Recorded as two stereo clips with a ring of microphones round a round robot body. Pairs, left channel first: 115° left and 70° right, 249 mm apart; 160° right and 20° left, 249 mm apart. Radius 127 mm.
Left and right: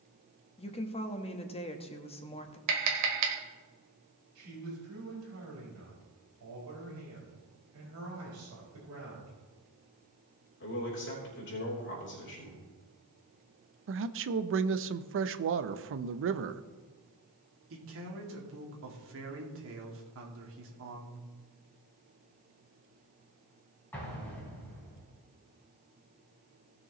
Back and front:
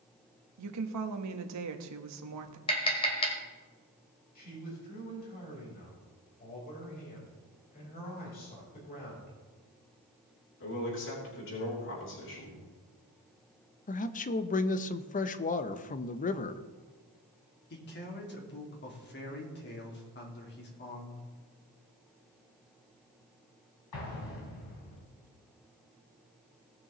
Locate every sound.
0.6 s a woman speaking: 45° left, 1.1 m
2.7 s tapping: 90° right, 1.5 m
4.3 s a man speaking: 100° right, 4 m
10.6 s a man speaking: 160° left, 3 m
13.9 s a man speaking: 100° right, 0.6 m
17.7 s a man speaking: 105° right, 2 m
23.9 s an explosion: 165° right, 3 m